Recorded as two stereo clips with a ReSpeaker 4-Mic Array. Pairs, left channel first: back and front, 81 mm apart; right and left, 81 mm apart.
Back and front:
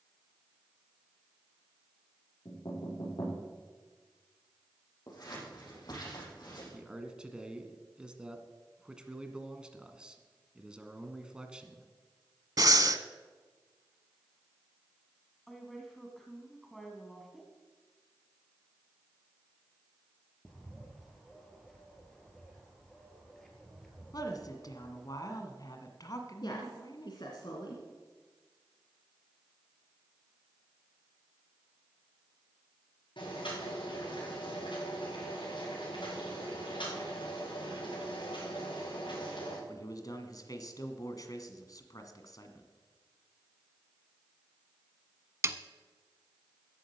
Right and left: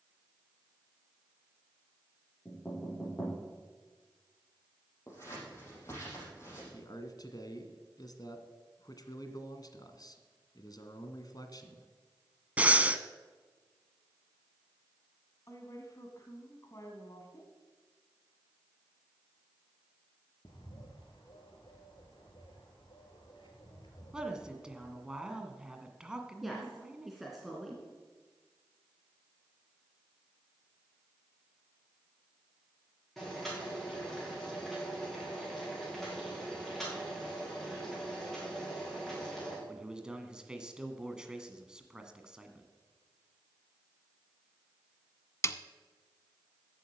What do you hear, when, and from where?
2.5 s knocking: 160° right, 6.5 m
5.1 s scissors: 145° right, 6 m
6.7 s a man speaking: 75° right, 1.7 m
12.6 s breathing: 20° left, 0.8 m
15.5 s a woman speaking: 90° right, 2 m
20.4 s a bird: 95° right, 3 m
24.1 s a woman speaking: 170° left, 1.9 m
26.4 s a woman speaking: straight behind, 2 m
33.2 s boiling: 175° right, 7 m
39.7 s a man speaking: 170° left, 1.7 m
45.4 s a snare drum: 45° right, 0.6 m